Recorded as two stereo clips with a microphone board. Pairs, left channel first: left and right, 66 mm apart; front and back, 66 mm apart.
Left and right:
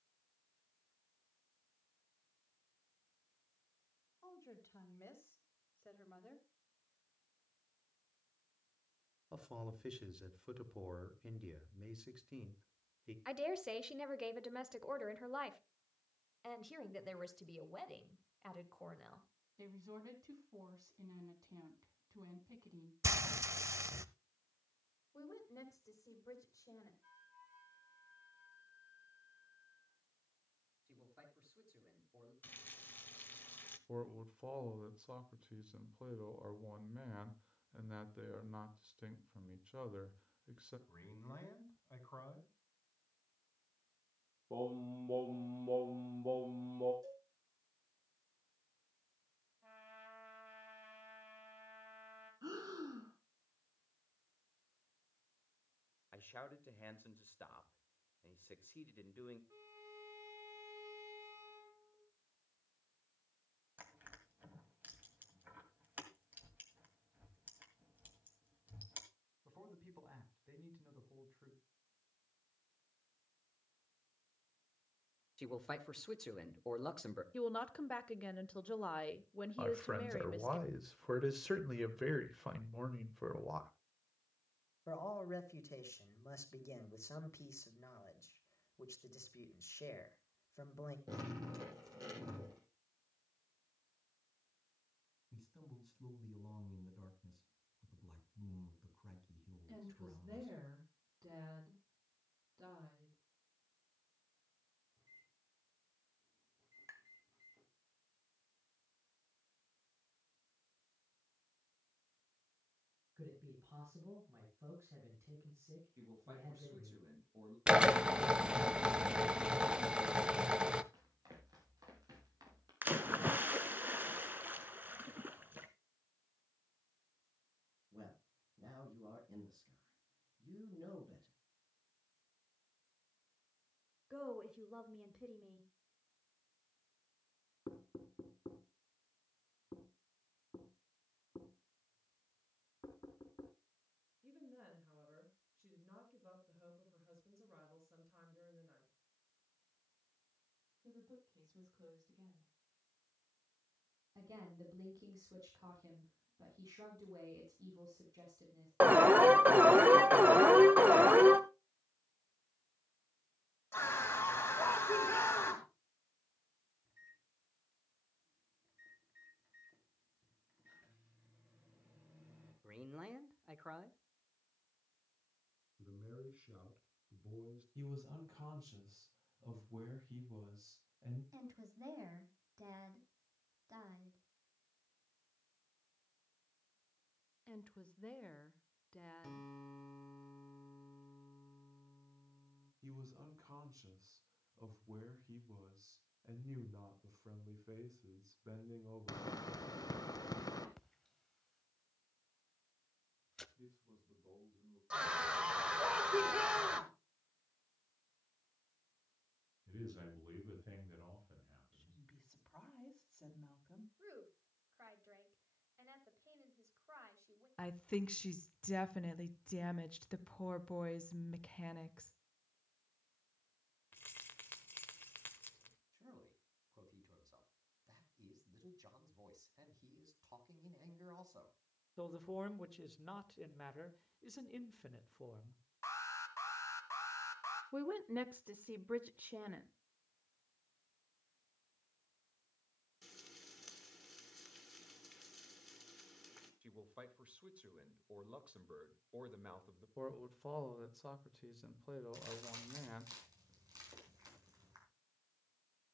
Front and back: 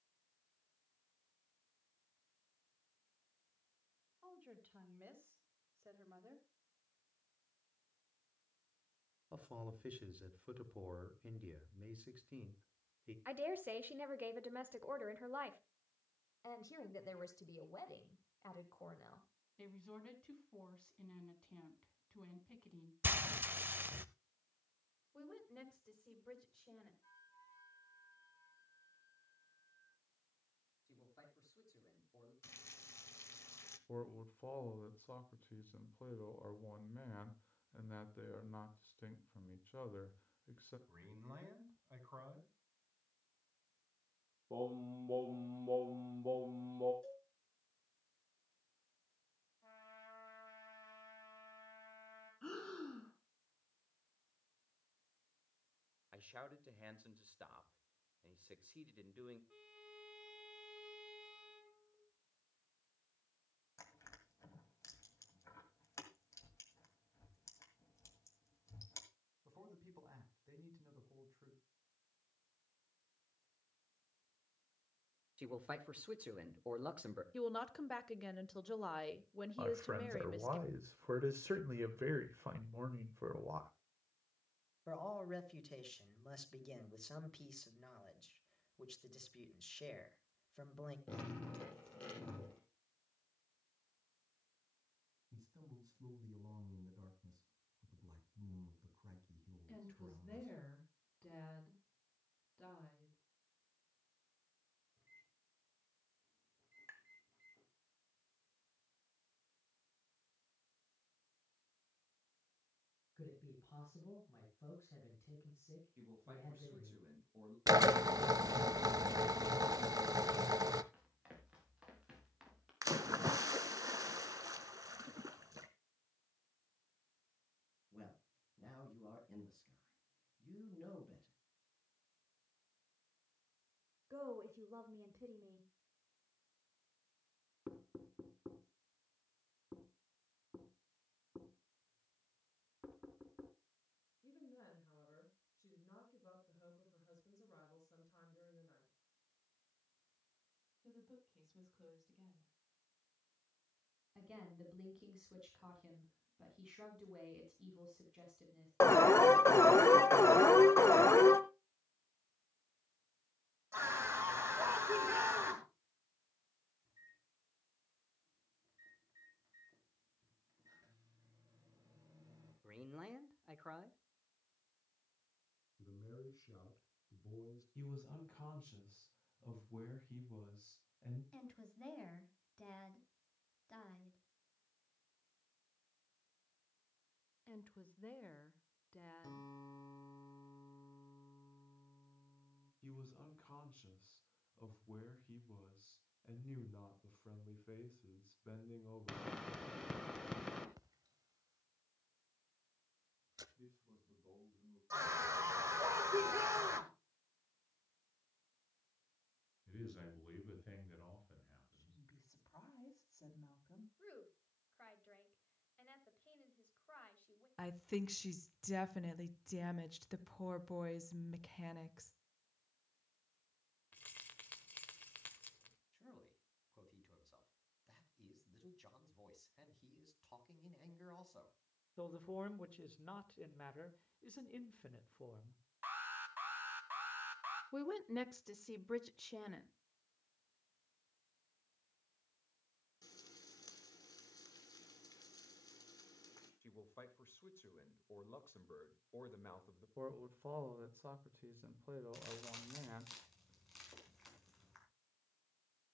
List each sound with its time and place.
4.2 s a woman speaking: 115° left, 3 m; by 6.5 s 165° left, 2.5 m
9.3 s a man speaking: 155° right, 1.4 m
13.2 s a woman speaking: 165° right, 1.1 m
16.4 s a woman speaking: straight ahead, 1.4 m
19.6 s a woman speaking: 75° right, 3 m
23.0 s frying: 125° right, 0.6 m
25.1 s a woman speaking: 80° left, 2.5 m
27.0 s a flute: 35° right, 7 m
30.9 s a man speaking: 35° right, 5.5 m
32.4 s a running tap: 35° left, 0.8 m
33.9 s a man speaking: 25° right, 1.4 m
40.9 s a man speaking: 135° left, 3 m
44.5 s singing: 135° right, 3 m
47.0 s a cowbell: 75° right, 5 m
49.6 s a trumpet: 30° right, 4.5 m
52.4 s breathing: 75° right, 3 m
56.1 s a man speaking: 125° left, 1.1 m
59.5 s a violin: 105° right, 1.2 m
63.8 s crushing: 30° right, 2 m
69.5 s a man speaking: 150° right, 3 m
75.4 s a man speaking: 155° left, 0.9 m
77.3 s a woman speaking: 75° left, 0.8 m
79.6 s a man speaking: straight behind, 1.1 m
84.9 s a man speaking: 80° left, 1.9 m
91.1 s dripping: 70° right, 6.5 m
95.3 s a man speaking: 175° left, 4 m
99.7 s a woman speaking: 70° right, 6 m
105.0 s a microwave: 125° right, 7.5 m
106.9 s tapping: 130° right, 0.9 m
113.2 s a man speaking: 45° right, 5 m
116.0 s a man speaking: 125° right, 8.5 m
117.7 s a drill: 165° right, 0.6 m
120.9 s running footsteps: 110° right, 5.5 m; by 122.7 s 100° right, 5 m
122.8 s a splash: 150° right, 1.0 m
127.9 s a man speaking: 85° right, 9 m
134.1 s a woman speaking: 170° right, 1.6 m
137.7 s knocking: 95° left, 3 m
144.2 s a woman speaking: 40° right, 5 m
150.8 s a woman speaking: 95° right, 9 m
154.2 s a woman speaking: 100° right, 3.5 m
158.8 s an alarm: 35° right, 0.8 m
163.7 s a scream: 135° left, 2.5 m
166.8 s a microwave: 150° right, 4.5 m
172.6 s a man speaking: 130° right, 0.9 m
175.8 s a man speaking: 25° right, 5 m
177.8 s a man speaking: 70° right, 7 m
181.3 s a woman speaking: 75° right, 2.5 m
187.5 s a woman speaking: 40° left, 0.9 m
189.2 s a guitar: 5° right, 2.5 m
192.8 s a man speaking: 65° right, 3.5 m
199.1 s a pop: 85° left, 2.5 m
200.8 s a splash: 170° left, 0.6 m
203.6 s a man speaking: 125° right, 9.5 m
204.9 s a scream: 160° right, 1.5 m
209.7 s a man speaking: 80° right, 5.5 m
211.7 s a woman speaking: 5° right, 2.5 m
214.0 s a woman speaking: 60° right, 2.5 m
217.6 s a woman speaking: 90° left, 0.8 m
223.9 s keys jangling: 50° left, 0.9 m
225.9 s a man speaking: 85° right, 2.5 m
232.0 s a man speaking: 10° left, 1.2 m
235.8 s an alarm: 125° left, 1.5 m
237.7 s a woman speaking: 80° right, 0.9 m
243.0 s frying: 5° right, 2.5 m
246.6 s a man speaking: 30° right, 1.4 m
250.0 s a man speaking: straight behind, 1.2 m
252.1 s a crack: 85° right, 4 m